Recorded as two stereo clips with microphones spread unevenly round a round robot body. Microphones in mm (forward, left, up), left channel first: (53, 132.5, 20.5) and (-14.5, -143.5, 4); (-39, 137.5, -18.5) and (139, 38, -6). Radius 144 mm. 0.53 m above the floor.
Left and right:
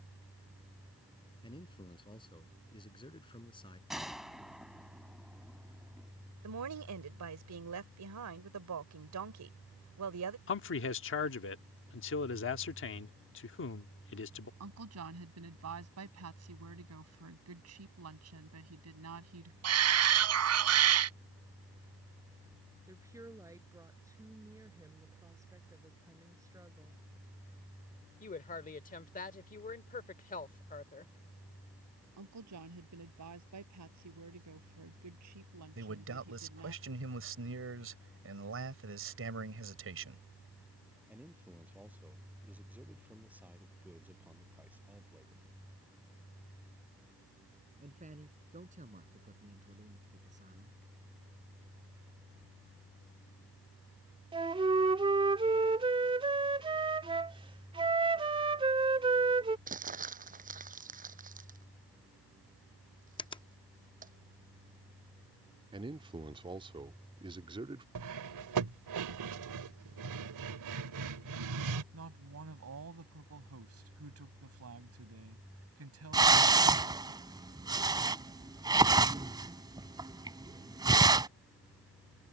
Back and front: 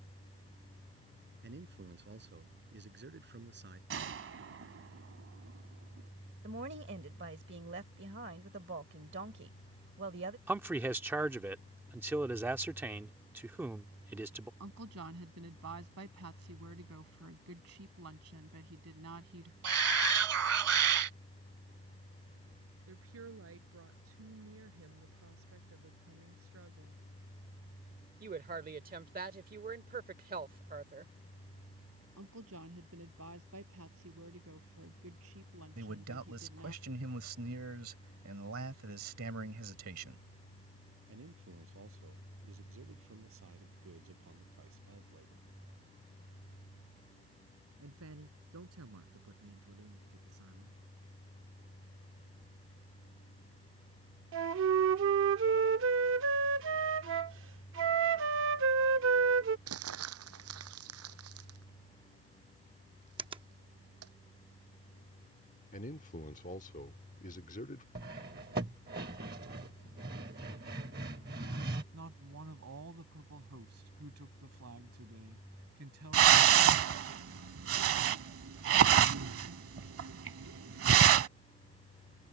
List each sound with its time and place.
1.4 s a man speaking: 5° left
3.9 s a gunshot: 15° right
6.4 s a woman speaking: 80° right
10.5 s a man speaking: 50° left
14.6 s a woman speaking: 70° right
19.6 s a shout: 70° right
22.9 s a woman speaking: 25° right
28.2 s a woman speaking: 15° left
32.2 s a woman speaking: 70° right
35.8 s a man speaking: 65° right
41.1 s a man speaking: 20° right
47.8 s a man speaking: 40° right
54.3 s a flute: 35° right
59.7 s crumpling: 40° right
63.2 s a finger snap: 15° left
65.7 s a man speaking: 170° right
68.0 s cutlery clinking: 90° right
71.9 s a man speaking: 65° right
76.1 s a whoosh: 25° right